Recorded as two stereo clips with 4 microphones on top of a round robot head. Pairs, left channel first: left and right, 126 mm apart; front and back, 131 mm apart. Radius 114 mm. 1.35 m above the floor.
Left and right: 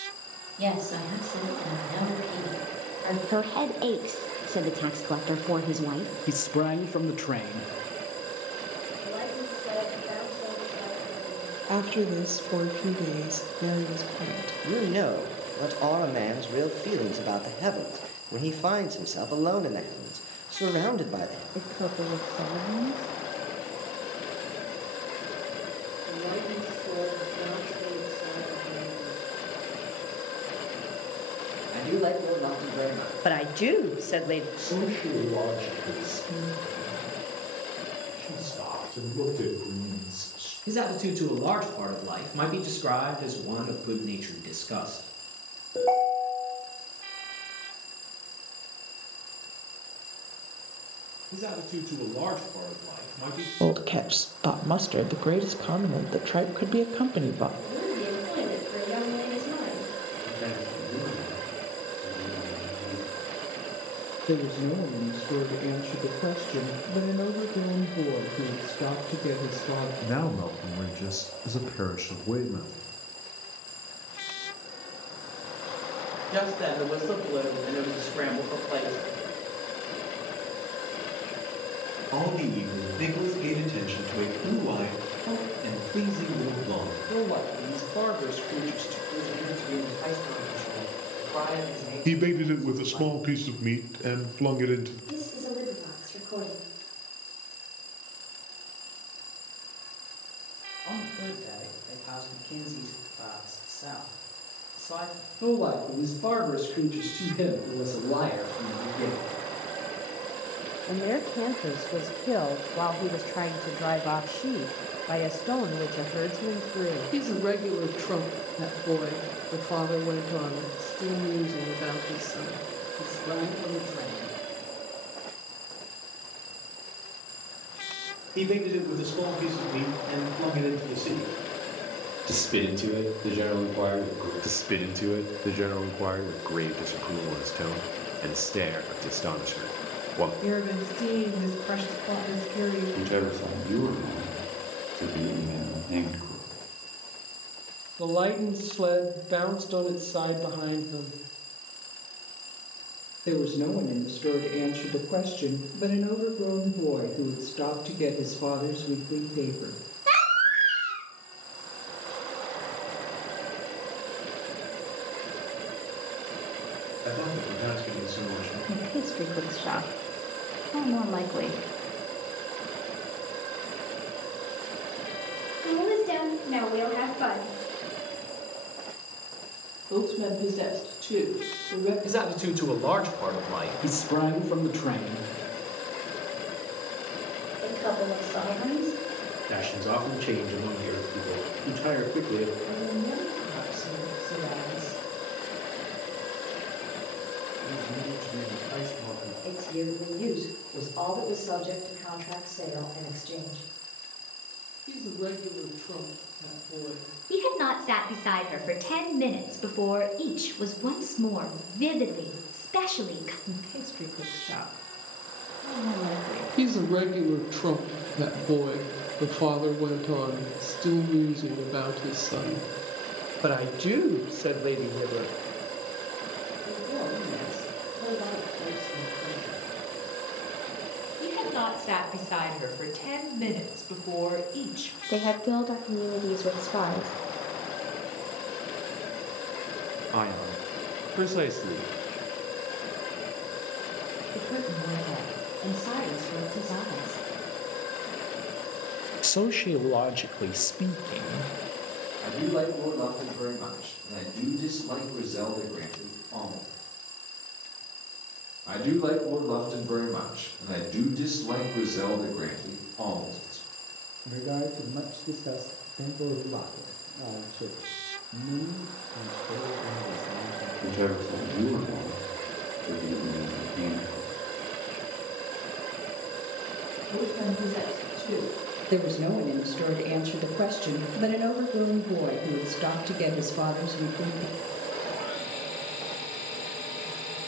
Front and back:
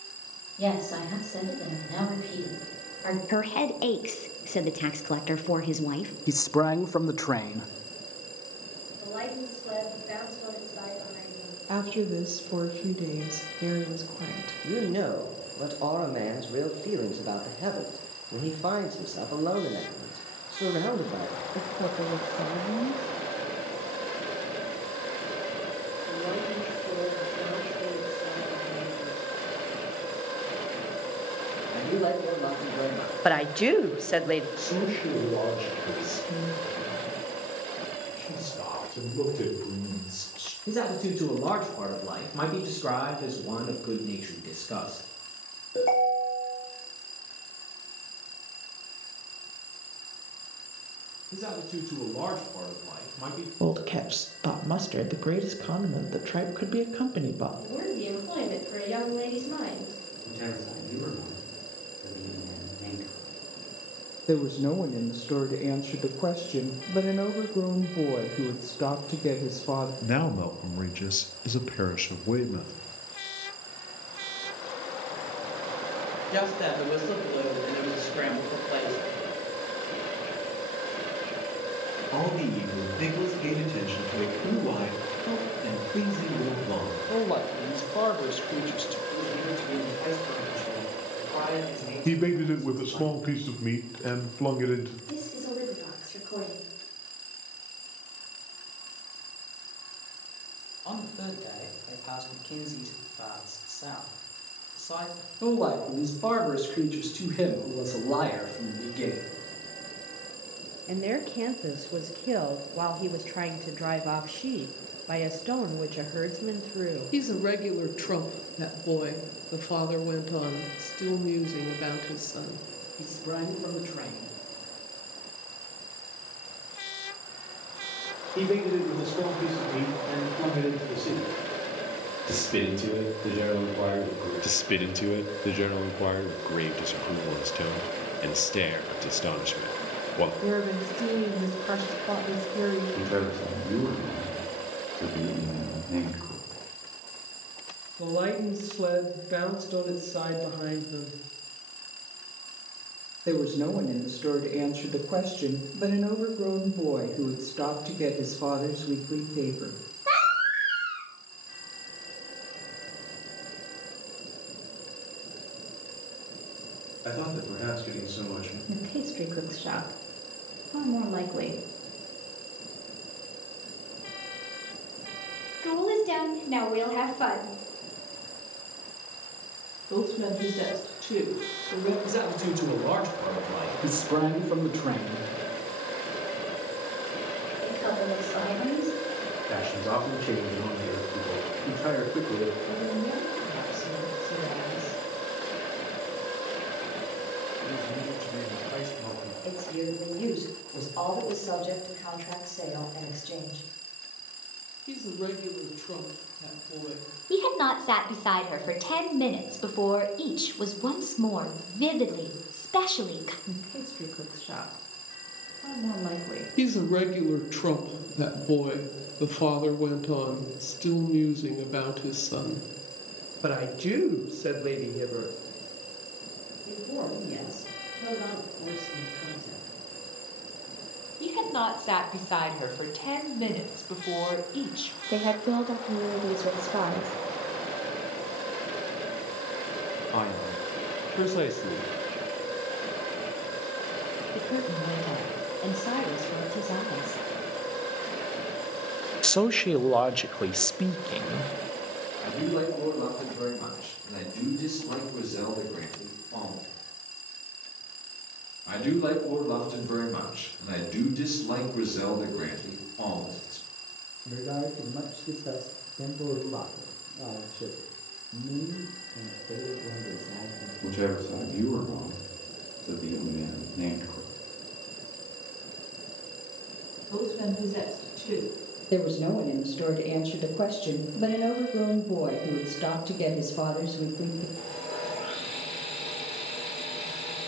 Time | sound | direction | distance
0.6 | a woman speaking | 80° right | 3 m
3.3 | a woman speaking | 30° right | 0.6 m
6.3 | a man speaking | 65° left | 0.5 m
9.0 | a woman speaking | 15° right | 3.5 m
11.7 | a woman speaking | 130° right | 1.0 m
14.6 | a man speaking | 120° right | 0.7 m
21.6 | a woman speaking | 45° right | 0.5 m
26.1 | a woman speaking | 80° right | 2.5 m
31.7 | a man speaking | 50° right | 1.8 m
33.2 | a woman speaking | 85° left | 0.8 m
34.6 | a man speaking | 5° right | 4 m
40.7 | a man speaking | 85° right | 1.3 m
45.8 | a ringtone | 10° left | 1.7 m
51.3 | a man speaking | 95° right | 1.1 m
53.6 | a woman speaking | 135° right | 0.6 m
57.6 | a woman speaking | 40° right | 3 m
60.2 | a man speaking | 15° right | 3.5 m
64.3 | a woman speaking | 65° left | 0.7 m
70.0 | a man speaking | 20° left | 0.5 m
76.3 | a woman speaking | 10° right | 2 m
82.1 | a man speaking | 50° right | 2.5 m
87.1 | a man speaking | 50° left | 1.3 m
89.1 | a man speaking | 25° left | 4.5 m
92.0 | a man speaking | 80° right | 0.8 m
95.1 | a woman speaking | 35° right | 3 m
100.8 | a man speaking | 40° left | 2.5 m
105.4 | a man speaking | 75° left | 2 m
110.9 | a woman speaking | 155° left | 0.6 m
117.1 | a woman speaking | 5° left | 1.0 m
123.0 | a man speaking | 15° right | 1.8 m
128.3 | a man speaking | 90° right | 2.5 m
132.3 | a man speaking | 125° right | 1.4 m
134.4 | a man speaking | 20° right | 0.6 m
140.4 | a woman speaking | 115° left | 1.5 m
142.9 | a man speaking | 110° right | 1.7 m
148.0 | a woman speaking | 135° right | 1.2 m
153.3 | a woman speaking | 110° left | 1.7 m
160.1 | a baby crying | 105° right | 2 m
167.0 | a man speaking | 50° right | 2.5 m
168.7 | a woman speaking | 175° left | 1.3 m
175.6 | a woman speaking | 40° left | 3 m
179.9 | a woman speaking | 40° right | 2.5 m
182.0 | a man speaking | 170° right | 1.5 m
183.8 | a man speaking | 130° left | 1.7 m
187.6 | a woman speaking | 25° left | 4.5 m
189.5 | a man speaking | 80° right | 2.5 m
192.7 | a woman speaking | 35° right | 2 m
197.7 | a man speaking | 10° left | 3 m
199.4 | a woman speaking | 35° left | 3.5 m
204.9 | a woman speaking | 35° left | 2.0 m
207.3 | a woman speaking | 55° left | 1.4 m
213.5 | a woman speaking | 80° right | 1.6 m
216.6 | a woman speaking | 35° right | 0.8 m
223.4 | a woman speaking | 135° right | 0.9 m
226.7 | a man speaking | 25° right | 3.5 m
231.2 | a woman speaking | 50° left | 1.6 m
235.1 | a woman speaking | 135° left | 0.8 m
240.1 | a man speaking | 50° right | 0.6 m
244.3 | a woman speaking | 30° left | 0.8 m
249.2 | a man speaking | 85° left | 0.5 m
252.2 | a man speaking | 5° right | 3.5 m
258.7 | a man speaking | 15° right | 3.5 m
264.2 | a man speaking | 100° right | 0.9 m
270.8 | a man speaking | 40° right | 2.5 m
277.1 | a woman speaking | 5° right | 6 m
278.9 | a woman speaking | 60° right | 1.2 m
284.6 | sawing | 40° left | 2 m